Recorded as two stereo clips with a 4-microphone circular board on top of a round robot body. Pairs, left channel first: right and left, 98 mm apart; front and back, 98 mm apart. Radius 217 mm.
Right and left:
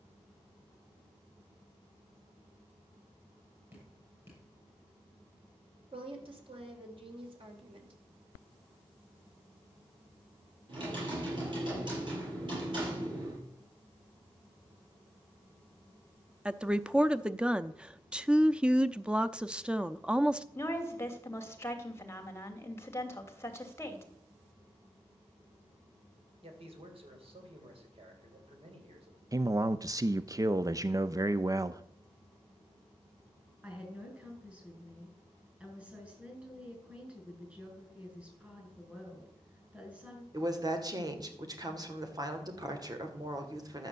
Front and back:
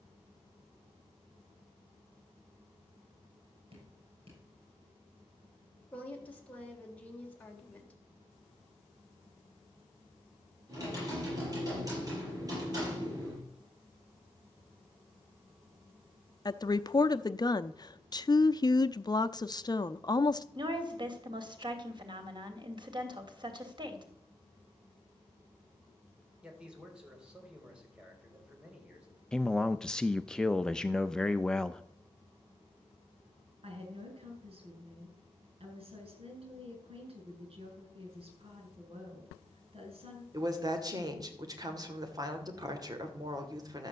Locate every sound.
3.7 s dripping: 155° left, 7 m
5.9 s a woman speaking: 75° left, 3 m
10.7 s typing on a keyboard: 130° left, 6.5 m
16.4 s a woman speaking: 15° left, 0.9 m
20.6 s a woman speaking: 150° right, 2.5 m
26.4 s a man speaking: 100° left, 4 m
29.3 s a man speaking: 80° left, 0.8 m
33.6 s a woman speaking: 165° left, 5.5 m
40.3 s a woman speaking: 135° left, 2.5 m